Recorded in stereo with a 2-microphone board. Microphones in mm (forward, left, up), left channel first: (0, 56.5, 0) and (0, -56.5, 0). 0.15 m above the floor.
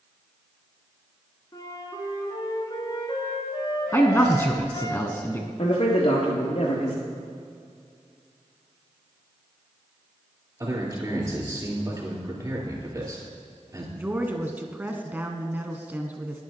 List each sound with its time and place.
1.5 s a flute: 40° left (ahead or behind), 2.5 m
3.9 s a man speaking: 20° left (ahead or behind), 1.2 m
5.6 s a man speaking: 65° left (ahead or behind), 3.5 m
10.6 s a man speaking: 30° right (ahead or behind), 3.5 m
14.0 s a woman speaking: 15° right (ahead or behind), 1.2 m